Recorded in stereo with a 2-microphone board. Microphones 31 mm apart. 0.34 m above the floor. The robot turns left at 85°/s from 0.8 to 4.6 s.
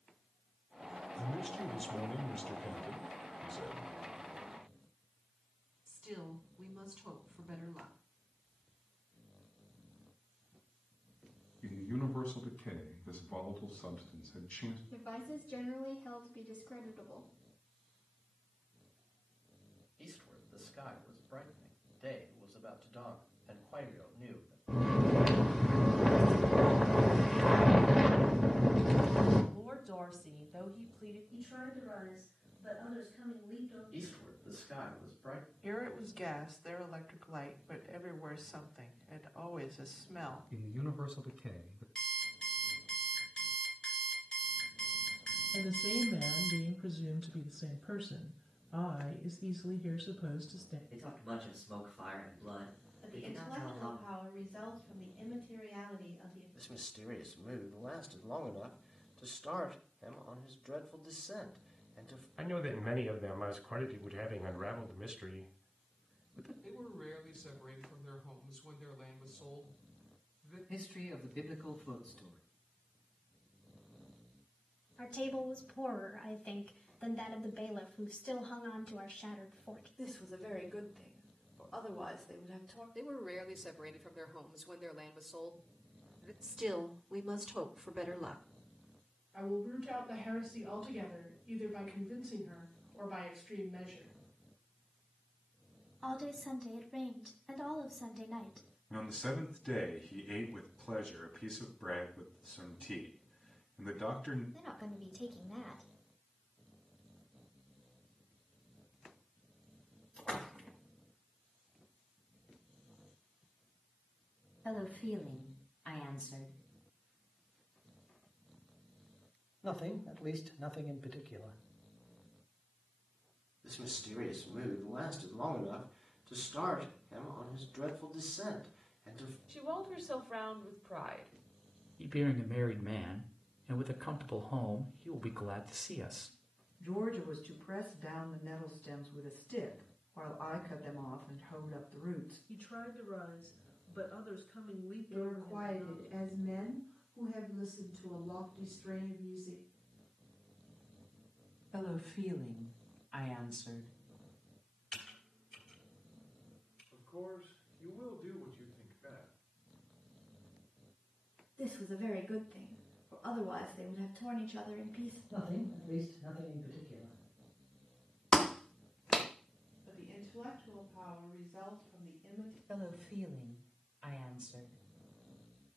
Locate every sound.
1.1 s a man speaking: 10° right (ahead or behind), 1.1 m
5.9 s a woman speaking: 10° right (ahead or behind), 2.5 m
11.6 s a man speaking: 40° left (ahead or behind), 2.5 m
14.9 s a woman speaking: 65° left (ahead or behind), 4 m
20.0 s a man speaking: 10° left (ahead or behind), 1.8 m
24.7 s snoring: 5° left (ahead or behind), 1.2 m
29.5 s a woman speaking: centre (ahead or behind), 2 m
31.3 s a woman speaking: 10° right (ahead or behind), 6.5 m
33.9 s a man speaking: 15° left (ahead or behind), 5 m
35.6 s a woman speaking: 10° left (ahead or behind), 1.4 m
40.5 s a man speaking: 35° right (ahead or behind), 1.1 m
42.0 s an alarm clock: 25° left (ahead or behind), 2.5 m
45.5 s a woman speaking: 10° right (ahead or behind), 1.9 m
50.9 s a man speaking: centre (ahead or behind), 6.5 m
53.0 s a woman speaking: 10° left (ahead or behind), 8 m
56.5 s a man speaking: 15° left (ahead or behind), 1.1 m
62.4 s a man speaking: 30° right (ahead or behind), 1.2 m
66.6 s a man speaking: 20° left (ahead or behind), 3 m
70.7 s a man speaking: 40° left (ahead or behind), 2.5 m
75.0 s a woman speaking: 35° left (ahead or behind), 1.6 m
80.0 s a woman speaking: 15° left (ahead or behind), 1.6 m
83.0 s a man speaking: 5° right (ahead or behind), 1.0 m
86.4 s a woman speaking: 25° right (ahead or behind), 0.9 m
89.3 s a woman speaking: 5° right (ahead or behind), 5.5 m
96.0 s a woman speaking: 5° left (ahead or behind), 2.0 m
98.9 s a man speaking: 35° left (ahead or behind), 1.9 m
104.5 s a woman speaking: centre (ahead or behind), 1.1 m
110.2 s a splash: 35° left (ahead or behind), 1.8 m
114.7 s a woman speaking: 50° left (ahead or behind), 2 m
119.6 s a man speaking: 10° left (ahead or behind), 1.4 m
123.6 s a man speaking: 5° left (ahead or behind), 3 m
129.5 s a woman speaking: 25° right (ahead or behind), 1.3 m
132.0 s a man speaking: 10° right (ahead or behind), 1.0 m
136.8 s a woman speaking: 55° left (ahead or behind), 2.5 m
142.5 s a woman speaking: 50° left (ahead or behind), 3 m
145.1 s a woman speaking: centre (ahead or behind), 4.5 m
151.7 s a woman speaking: 20° left (ahead or behind), 1.7 m
154.9 s typing on a keyboard: 30° left (ahead or behind), 2.5 m
156.9 s a man speaking: 65° left (ahead or behind), 5 m
161.6 s a woman speaking: 50° left (ahead or behind), 4 m
165.3 s a man speaking: 5° right (ahead or behind), 8 m
168.3 s a clap: 20° left (ahead or behind), 0.9 m
169.9 s a woman speaking: 25° left (ahead or behind), 6 m
172.7 s a woman speaking: 20° right (ahead or behind), 1.7 m